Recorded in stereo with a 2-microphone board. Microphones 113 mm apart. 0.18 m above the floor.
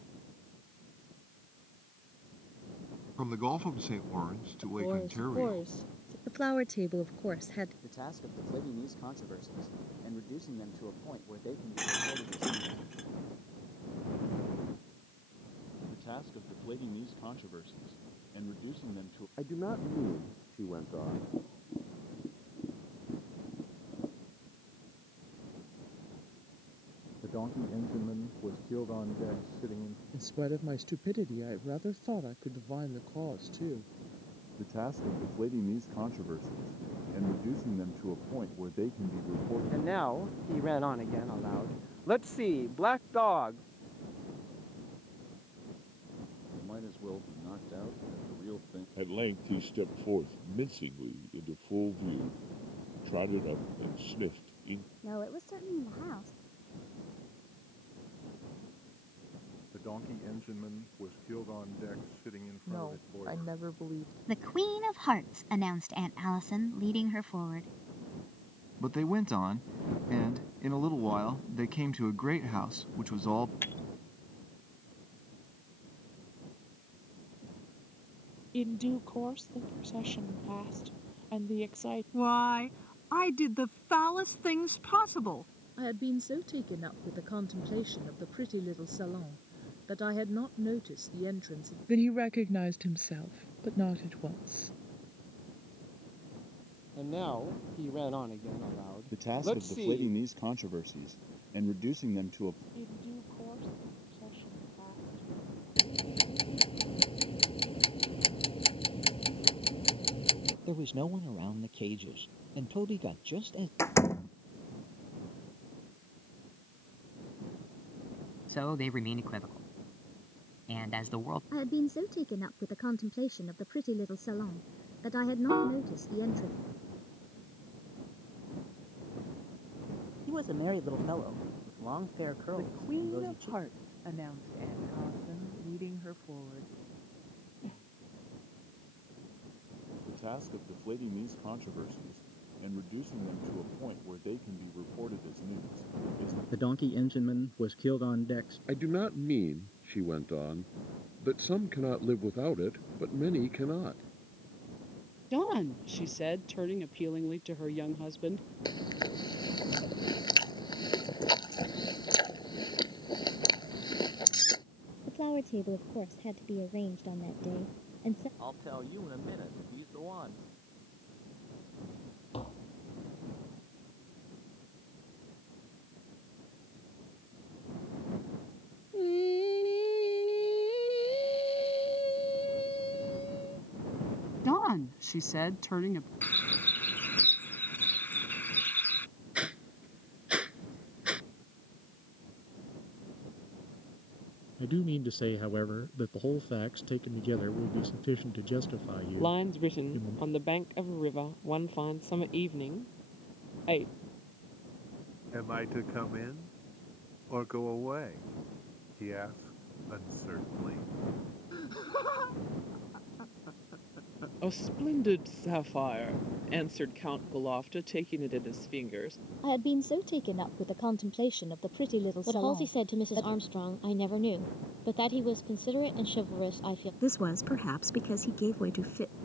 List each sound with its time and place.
3.2 s a man speaking: 10° right (ahead or behind)
4.6 s a woman speaking: 10° left (ahead or behind)
6.3 s a woman speaking: 5° left (ahead or behind)
7.8 s a man speaking: 35° left (ahead or behind)
11.8 s a rattle: 5° right (ahead or behind)
15.9 s a man speaking: 45° left (ahead or behind)
19.4 s a man speaking: 25° left (ahead or behind)
21.3 s tapping: 40° left (ahead or behind)
27.2 s a man speaking: 35° left (ahead or behind)
30.1 s a woman speaking: 35° right (ahead or behind)
34.6 s a man speaking: 30° right (ahead or behind)
39.7 s a man speaking: 5° left (ahead or behind)
46.6 s a man speaking: 10° right (ahead or behind)
49.0 s a man speaking: 55° right (ahead or behind)
55.0 s a woman speaking: 35° left (ahead or behind)
59.7 s a man speaking: 20° left (ahead or behind)
62.7 s a woman speaking: 40° right (ahead or behind)
64.3 s a woman speaking: 10° right (ahead or behind)
68.8 s a man speaking: 10° right (ahead or behind)
73.6 s breaking glass: 20° left (ahead or behind)
78.5 s a woman speaking: 5° left (ahead or behind)
82.1 s a woman speaking: 15° left (ahead or behind)
85.8 s a woman speaking: 40° right (ahead or behind)
91.9 s a woman speaking: 10° right (ahead or behind)
97.0 s a man speaking: centre (ahead or behind)
99.1 s a man speaking: 30° right (ahead or behind)
102.8 s a woman speaking: 50° left (ahead or behind)
105.8 s ticking: 60° left (ahead or behind)
110.7 s a man speaking: 50° right (ahead or behind)
113.8 s a door slam: 25° left (ahead or behind)
118.5 s a man speaking: 15° left (ahead or behind)
121.5 s a woman speaking: 35° left (ahead or behind)
125.5 s a piano: 40° right (ahead or behind)
130.3 s a man speaking: 45° right (ahead or behind)
132.6 s a woman speaking: 25° right (ahead or behind)
137.6 s a whoosh: 85° left
140.1 s a man speaking: 55° right (ahead or behind)
146.5 s a man speaking: 40° left (ahead or behind)
148.7 s a man speaking: 15° right (ahead or behind)
155.3 s a woman speaking: centre (ahead or behind)
158.7 s chewing: 40° left (ahead or behind)
165.1 s a woman speaking: 70° left (ahead or behind)
168.4 s a man speaking: 40° right (ahead or behind)
172.3 s tapping: 65° left (ahead or behind)
178.9 s singing: 65° left (ahead or behind)
184.4 s a woman speaking: 25° left (ahead or behind)
186.2 s a bird: 20° left (ahead or behind)
189.3 s a whoosh: 10° right (ahead or behind)
194.6 s a man speaking: 55° left (ahead or behind)
199.2 s a woman speaking: 60° left (ahead or behind)
205.3 s a man speaking: 20° right (ahead or behind)
211.5 s laughter: 45° left (ahead or behind)
214.4 s a woman speaking: centre (ahead or behind)
219.4 s a woman speaking: 40° left (ahead or behind)
222.3 s a woman speaking: 45° left (ahead or behind)
227.0 s a woman speaking: 20° left (ahead or behind)